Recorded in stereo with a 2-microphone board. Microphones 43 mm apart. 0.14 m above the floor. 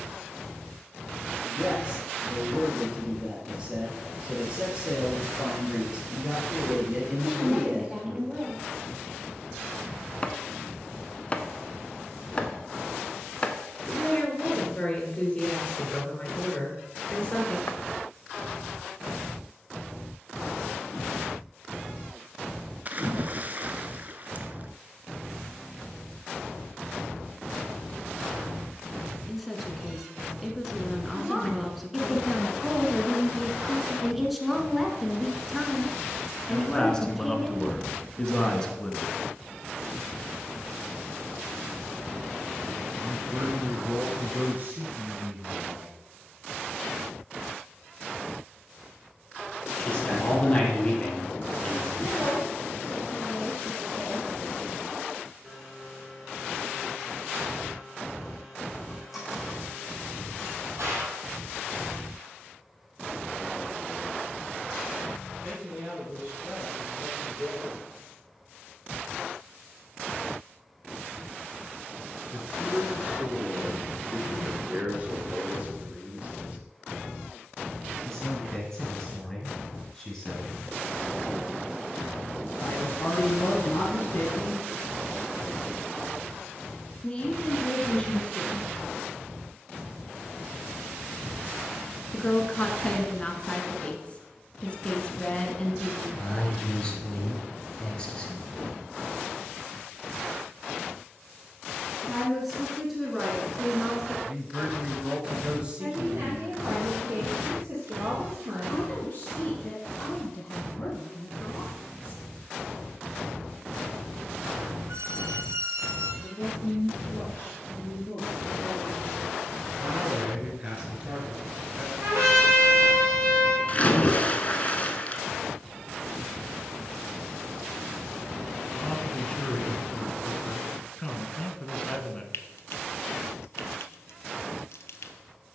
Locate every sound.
1.5 s a man speaking: 20° right (ahead or behind), 3 m
7.2 s a woman speaking: 15° right (ahead or behind), 2.5 m
10.2 s chopping: 25° left (ahead or behind), 0.7 m
13.9 s a woman speaking: 15° left (ahead or behind), 1.8 m
17.7 s footsteps: 55° left (ahead or behind), 0.8 m
22.9 s a splash: 35° right (ahead or behind), 0.5 m
29.3 s a woman speaking: centre (ahead or behind), 1.2 m
31.1 s a woman speaking: 5° right (ahead or behind), 1.3 m
36.5 s a man speaking: 15° left (ahead or behind), 1.3 m
43.0 s a man speaking: 35° right (ahead or behind), 1.6 m
49.8 s a man speaking: 25° left (ahead or behind), 3 m
52.0 s a woman speaking: 50° left (ahead or behind), 3 m
55.4 s a blender: centre (ahead or behind), 4.5 m
60.8 s a gunshot: 75° right (ahead or behind), 4 m
65.4 s a man speaking: 30° right (ahead or behind), 4 m
72.3 s a man speaking: 25° right (ahead or behind), 2.5 m
78.0 s a man speaking: 10° left (ahead or behind), 2 m
82.6 s a man speaking: 50° left (ahead or behind), 2.0 m
87.0 s a woman speaking: 20° left (ahead or behind), 2 m
92.1 s a woman speaking: 25° left (ahead or behind), 1.2 m
96.2 s a man speaking: 25° left (ahead or behind), 2 m
102.0 s a woman speaking: centre (ahead or behind), 1.4 m
104.2 s a man speaking: 20° right (ahead or behind), 1.5 m
105.8 s a woman speaking: 60° right (ahead or behind), 3 m
108.7 s a woman speaking: 35° left (ahead or behind), 3 m
114.9 s a squeak: 70° right (ahead or behind), 0.9 m
116.2 s a woman speaking: 50° left (ahead or behind), 3 m
119.8 s a man speaking: 25° right (ahead or behind), 1.9 m
122.0 s a trumpet: 65° right (ahead or behind), 3.5 m
123.7 s a splash: 35° left (ahead or behind), 0.7 m
128.8 s a man speaking: 20° left (ahead or behind), 1.1 m
132.3 s frying: 75° left (ahead or behind), 0.6 m